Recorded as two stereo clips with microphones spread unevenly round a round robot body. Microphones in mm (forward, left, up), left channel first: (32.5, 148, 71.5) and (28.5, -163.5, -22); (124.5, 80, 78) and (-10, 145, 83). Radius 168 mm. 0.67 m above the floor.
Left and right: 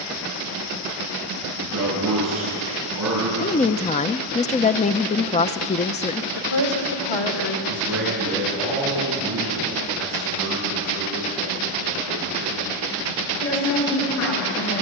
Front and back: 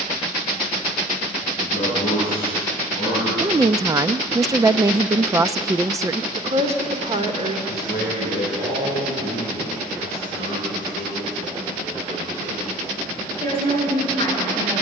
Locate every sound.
1.6 s a man speaking: 130° right, 8 m
3.4 s a woman speaking: 170° left, 0.5 m
6.4 s a woman speaking: 110° left, 2.5 m
7.7 s a man speaking: 135° right, 7 m
13.4 s a woman speaking: 130° left, 10 m